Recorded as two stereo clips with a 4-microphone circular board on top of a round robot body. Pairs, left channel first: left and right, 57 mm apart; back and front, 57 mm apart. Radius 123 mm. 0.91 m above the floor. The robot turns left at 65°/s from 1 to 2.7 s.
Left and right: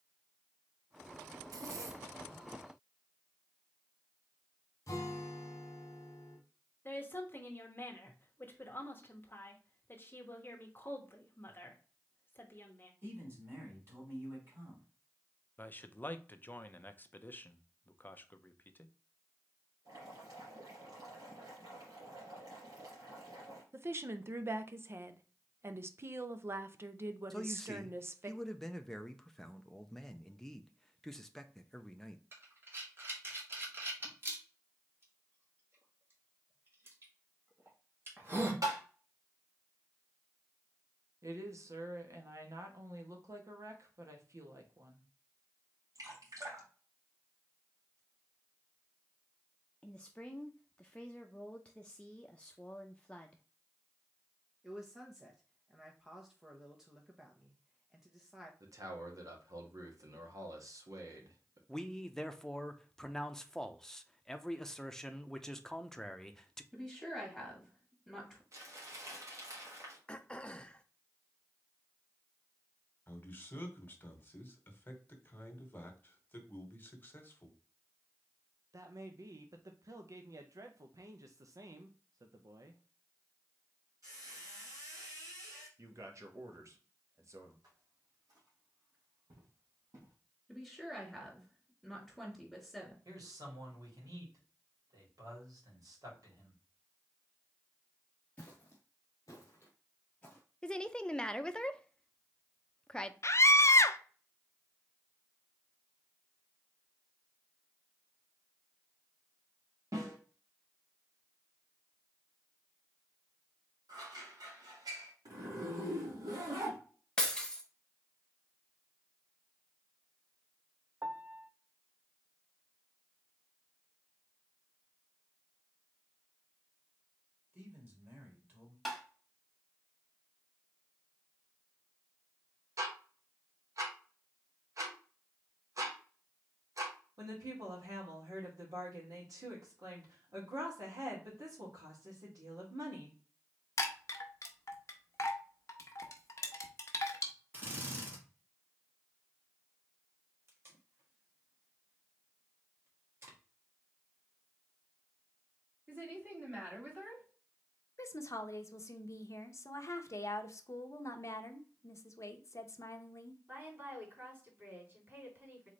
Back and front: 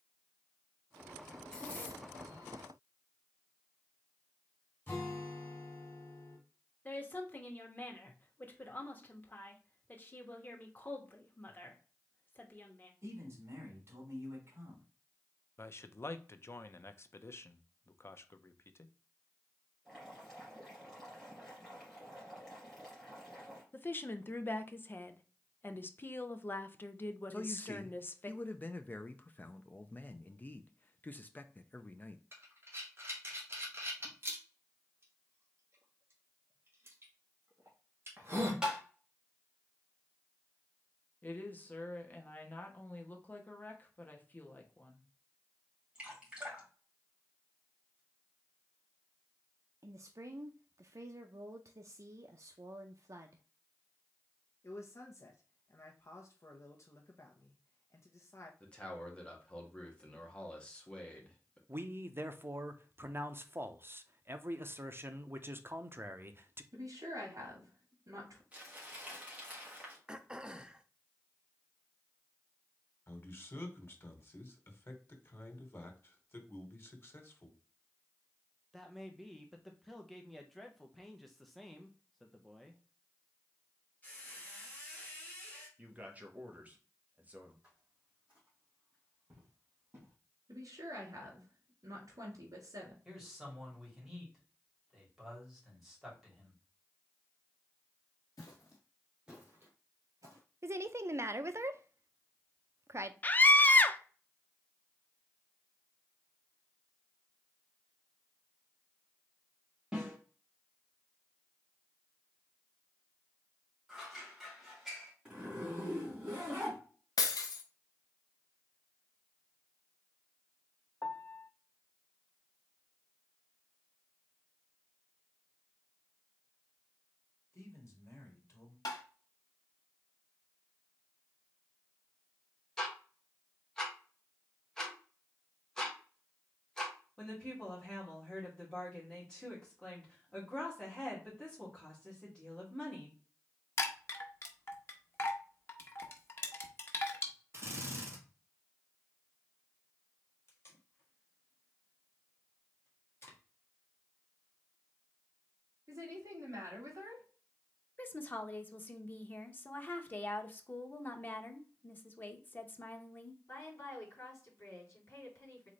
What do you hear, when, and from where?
1.4 s a zipper: 95° right, 0.5 m; by 2.2 s 145° right, 0.5 m
4.9 s a guitar: 125° left, 1.2 m
6.8 s a woman speaking: 130° left, 1.1 m
13.0 s a man speaking: 45° right, 2.5 m
15.6 s a man speaking: 140° left, 0.6 m
19.9 s boiling: 95° right, 3 m
23.7 s a woman speaking: 130° right, 0.7 m
27.3 s a man speaking: 165° left, 0.6 m
32.3 s breathing: 45° right, 2.0 m
38.6 s tapping: 80° right, 2.5 m
41.2 s a woman speaking: 125° right, 1.1 m
46.0 s dripping: 75° right, 3.5 m
49.8 s a woman speaking: 15° left, 0.6 m
54.6 s a man speaking: 170° right, 1.0 m
58.6 s a man speaking: 110° right, 1.8 m
61.7 s a man speaking: 10° left, 0.8 m
66.7 s a woman speaking: 10° right, 2 m
68.5 s crumpling: 65° right, 2.5 m
70.1 s throat clearing: 50° left, 0.7 m
73.1 s a man speaking: 140° left, 1.6 m
78.7 s a man speaking: 95° right, 0.8 m
84.0 s a squeak: 120° right, 0.9 m
85.8 s a man speaking: 65° right, 1.4 m
87.6 s footsteps: 80° right, 3 m; by 90.2 s 55° right, 2 m
90.5 s a woman speaking: 5° right, 2.5 m
93.0 s a man speaking: 85° right, 3 m
98.4 s footsteps: 155° left, 1.1 m; by 100.4 s 15° left, 1.4 m
100.6 s a woman speaking: 15° left, 0.6 m
103.2 s a scream: 120° left, 0.7 m
109.9 s a snare drum: 80° right, 2.5 m
113.9 s scissors: 90° right, 1.8 m
115.2 s a zipper: 75° right, 3 m
117.2 s breaking glass: 165° left, 0.5 m
121.0 s a piano: 140° right, 0.6 m
127.5 s a man speaking: 145° right, 2 m
128.8 s tapping: 175° left, 1.4 m
132.8 s ticking: 105° right, 1.6 m
137.2 s a woman speaking: 100° right, 2 m
143.8 s a chime: 130° left, 0.8 m
147.5 s a drill: 40° right, 2 m
150.5 s tape being pulled: 135° right, 1.7 m
155.9 s a woman speaking: 35° right, 2.5 m
158.0 s a woman speaking: 120° left, 0.9 m
163.5 s a woman speaking: 140° right, 3 m